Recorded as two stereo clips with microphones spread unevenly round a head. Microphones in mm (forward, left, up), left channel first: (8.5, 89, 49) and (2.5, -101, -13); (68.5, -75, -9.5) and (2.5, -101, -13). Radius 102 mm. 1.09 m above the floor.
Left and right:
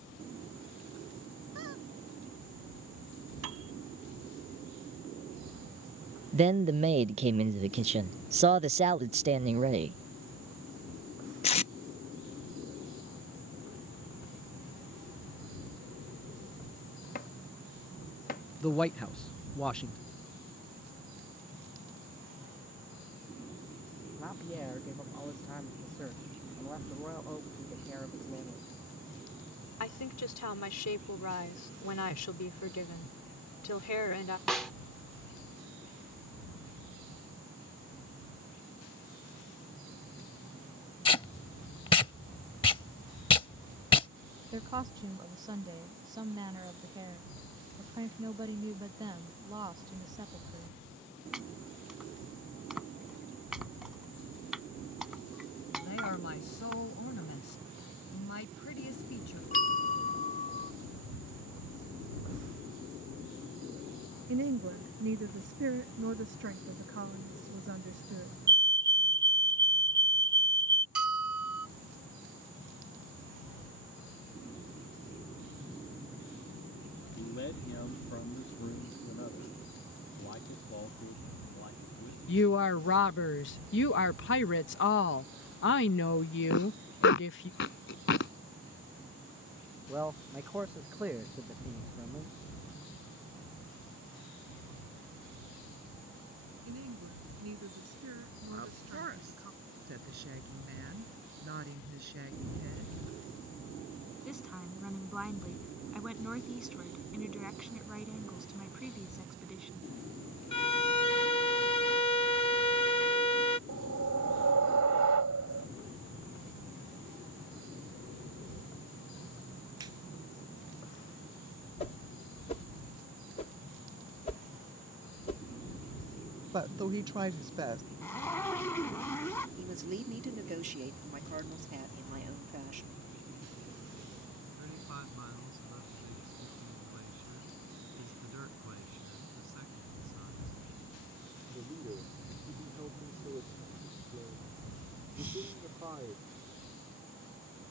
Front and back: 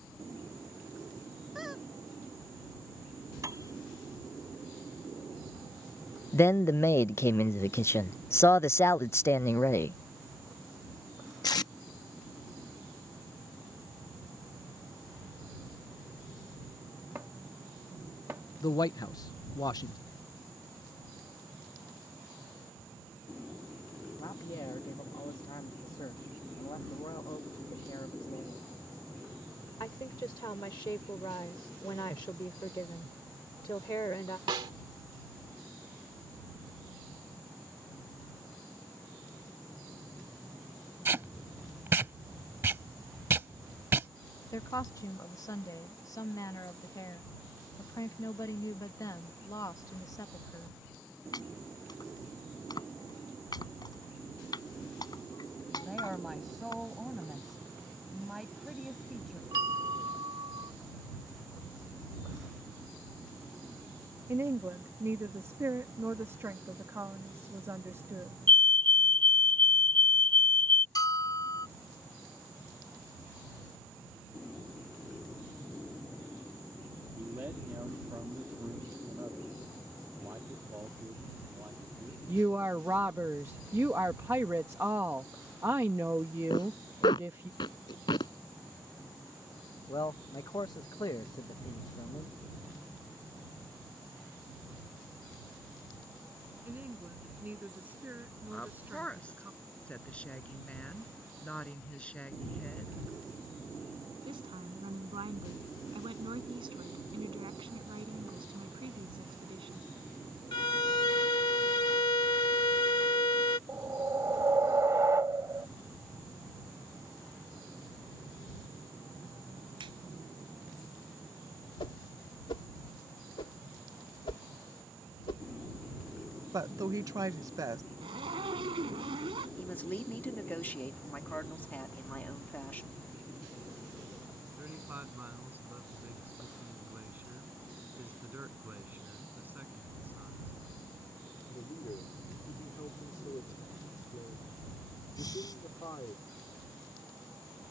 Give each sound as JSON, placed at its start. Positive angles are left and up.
{"t": 1.6, "sound": "a squeak", "azimuth_deg": -75}
{"t": 3.4, "sound": "a piano", "azimuth_deg": -115}
{"t": 6.3, "sound": "a man speaking", "azimuth_deg": -40}
{"t": 11.4, "sound": "tape being pulled", "azimuth_deg": 45}
{"t": 17.1, "sound": "chopping", "azimuth_deg": 125}
{"t": 18.6, "sound": "a man speaking", "azimuth_deg": -10}
{"t": 24.2, "sound": "a man speaking", "azimuth_deg": 0}
{"t": 29.8, "sound": "a woman speaking", "azimuth_deg": 90}
{"t": 34.5, "sound": "a snare drum", "azimuth_deg": 170}
{"t": 41.0, "sound": "tape being pulled", "azimuth_deg": 135}
{"t": 44.5, "sound": "a woman speaking", "azimuth_deg": -20}
{"t": 51.3, "sound": "chopping", "azimuth_deg": -5}
{"t": 55.7, "sound": "a woman speaking", "azimuth_deg": 110}
{"t": 59.5, "sound": "a bell", "azimuth_deg": 135}
{"t": 64.3, "sound": "a woman speaking", "azimuth_deg": -105}
{"t": 68.5, "sound": "a fire alarm", "azimuth_deg": -45}
{"t": 71.0, "sound": "a bell", "azimuth_deg": -10}
{"t": 77.2, "sound": "a man speaking", "azimuth_deg": 130}
{"t": 82.3, "sound": "a woman speaking", "azimuth_deg": 125}
{"t": 86.5, "sound": "a zipper", "azimuth_deg": 60}
{"t": 89.9, "sound": "a man speaking", "azimuth_deg": -10}
{"t": 96.7, "sound": "a woman speaking", "azimuth_deg": -95}
{"t": 98.5, "sound": "a woman speaking", "azimuth_deg": -50}
{"t": 104.2, "sound": "a woman speaking", "azimuth_deg": 180}
{"t": 110.5, "sound": "a violin", "azimuth_deg": 20}
{"t": 113.7, "sound": "a whoosh", "azimuth_deg": -110}
{"t": 119.8, "sound": "a clap", "azimuth_deg": -165}
{"t": 121.8, "sound": "a whoosh", "azimuth_deg": 25}
{"t": 126.5, "sound": "a woman speaking", "azimuth_deg": -140}
{"t": 128.0, "sound": "a zipper", "azimuth_deg": 165}
{"t": 129.6, "sound": "a woman speaking", "azimuth_deg": -45}
{"t": 134.6, "sound": "a man speaking", "azimuth_deg": -95}
{"t": 141.4, "sound": "a man speaking", "azimuth_deg": -15}
{"t": 145.2, "sound": "breathing", "azimuth_deg": -10}